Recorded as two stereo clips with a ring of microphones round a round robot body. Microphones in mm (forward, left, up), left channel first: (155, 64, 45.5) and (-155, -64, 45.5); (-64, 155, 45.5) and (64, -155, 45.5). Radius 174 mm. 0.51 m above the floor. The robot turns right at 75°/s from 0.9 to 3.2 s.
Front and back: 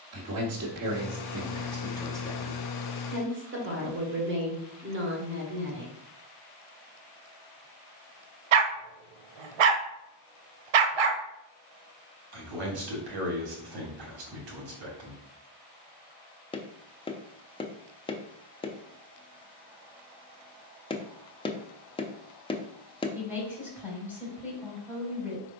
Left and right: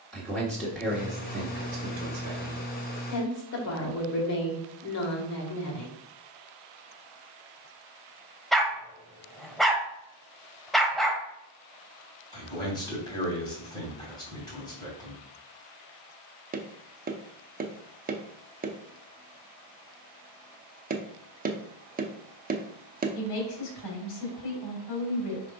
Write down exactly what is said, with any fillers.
I glanced at Paris, thinking I was going to expect. Hence, the bar would remain non-magnetic. I glanced at Perry as the thing passed me to inspect him. He makes his claim simply on Holy Writ,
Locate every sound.
0.1 s a man speaking: 160° right, 1.3 m; by 2.6 s 30° right, 1.3 m
3.1 s a woman speaking: 145° left, 2 m; by 6.0 s 150° left, 2 m
8.5 s a dog barking: 160° right, 0.8 m
12.3 s a man speaking: 170° right, 3 m
16.5 s tapping: 35° right, 0.8 m
23.1 s a woman speaking: 120° left, 2.5 m